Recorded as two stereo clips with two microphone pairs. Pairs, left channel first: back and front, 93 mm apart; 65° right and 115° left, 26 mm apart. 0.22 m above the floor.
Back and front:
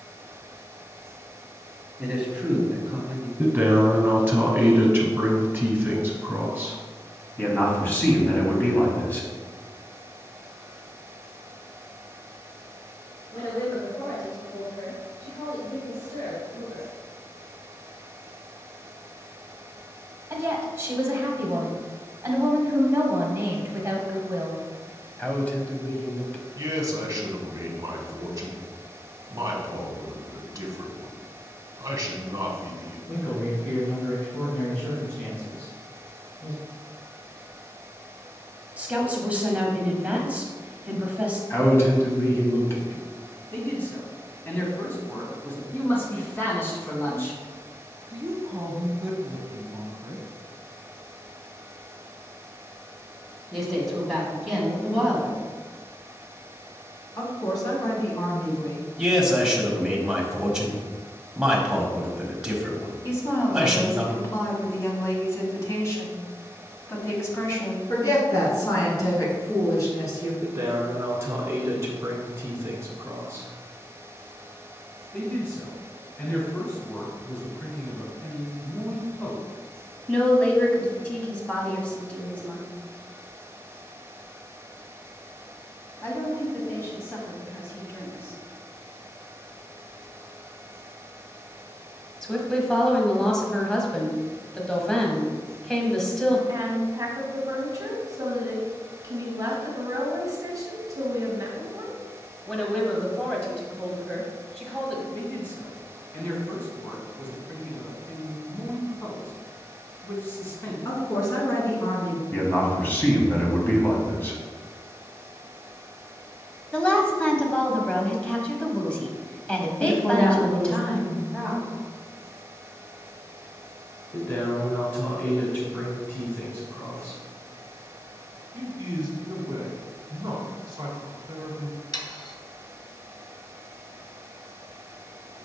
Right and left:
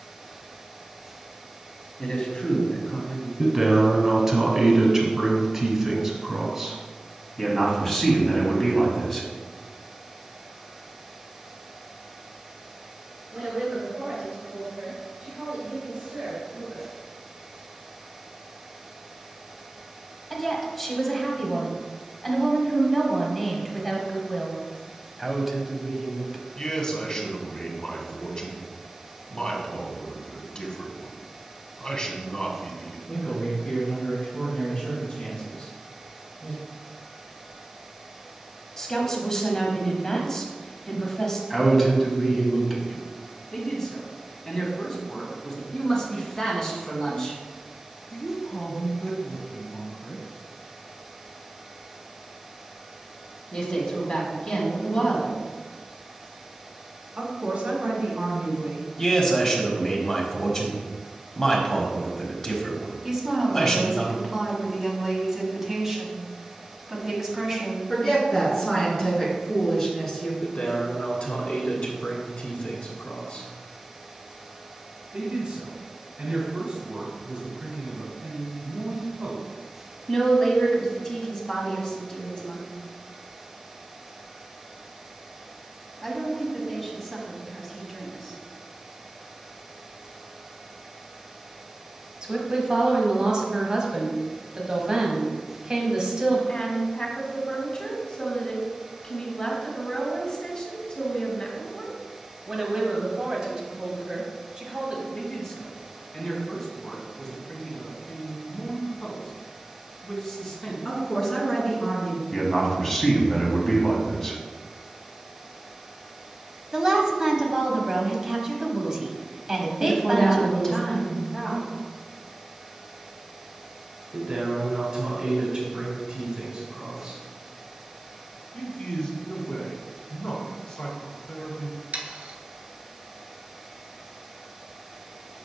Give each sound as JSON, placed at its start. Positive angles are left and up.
{"t": 2.0, "sound": "a man speaking", "azimuth_deg": -70, "distance_m": 1.6}
{"t": 3.4, "sound": "a man speaking", "azimuth_deg": 50, "distance_m": 1.2}
{"t": 7.4, "sound": "a man speaking", "azimuth_deg": -125, "distance_m": 1.7}
{"t": 13.3, "sound": "a woman speaking", "azimuth_deg": 145, "distance_m": 2.5}
{"t": 20.3, "sound": "a woman speaking", "azimuth_deg": 0, "distance_m": 1.2}
{"t": 25.2, "sound": "a man speaking", "azimuth_deg": -150, "distance_m": 0.9}
{"t": 26.6, "sound": "a man speaking", "azimuth_deg": -25, "distance_m": 1.2}
{"t": 33.1, "sound": "a man speaking", "azimuth_deg": -115, "distance_m": 1.9}
{"t": 38.8, "sound": "a woman speaking", "azimuth_deg": -40, "distance_m": 0.9}
{"t": 41.5, "sound": "a man speaking", "azimuth_deg": -140, "distance_m": 1.6}
{"t": 43.5, "sound": "a man speaking", "azimuth_deg": -125, "distance_m": 1.8}
{"t": 45.7, "sound": "a man speaking", "azimuth_deg": -120, "distance_m": 2.0}
{"t": 48.1, "sound": "a woman speaking", "azimuth_deg": 0, "distance_m": 1.3}
{"t": 53.5, "sound": "a woman speaking", "azimuth_deg": -85, "distance_m": 1.7}
{"t": 57.2, "sound": "a woman speaking", "azimuth_deg": 150, "distance_m": 2.0}
{"t": 59.0, "sound": "a man speaking", "azimuth_deg": -70, "distance_m": 1.3}
{"t": 63.0, "sound": "a woman speaking", "azimuth_deg": -170, "distance_m": 1.6}
{"t": 67.9, "sound": "a woman speaking", "azimuth_deg": -135, "distance_m": 2.5}
{"t": 70.4, "sound": "a man speaking", "azimuth_deg": -50, "distance_m": 1.8}
{"t": 75.1, "sound": "a man speaking", "azimuth_deg": 130, "distance_m": 1.2}
{"t": 80.1, "sound": "a woman speaking", "azimuth_deg": -110, "distance_m": 1.5}
{"t": 86.0, "sound": "a woman speaking", "azimuth_deg": -145, "distance_m": 1.7}
{"t": 92.2, "sound": "a woman speaking", "azimuth_deg": 105, "distance_m": 1.1}
{"t": 96.5, "sound": "a woman speaking", "azimuth_deg": -25, "distance_m": 1.5}
{"t": 102.5, "sound": "a woman speaking", "azimuth_deg": 120, "distance_m": 1.4}
{"t": 105.1, "sound": "a man speaking", "azimuth_deg": -120, "distance_m": 1.9}
{"t": 110.8, "sound": "a woman speaking", "azimuth_deg": -135, "distance_m": 2.0}
{"t": 112.3, "sound": "a man speaking", "azimuth_deg": -125, "distance_m": 1.6}
{"t": 116.7, "sound": "a woman speaking", "azimuth_deg": 135, "distance_m": 0.9}
{"t": 119.8, "sound": "a woman speaking", "azimuth_deg": -115, "distance_m": 1.7}
{"t": 124.1, "sound": "a man speaking", "azimuth_deg": 135, "distance_m": 1.1}
{"t": 128.5, "sound": "a man speaking", "azimuth_deg": -40, "distance_m": 1.7}
{"t": 131.9, "sound": "sawing", "azimuth_deg": 145, "distance_m": 0.8}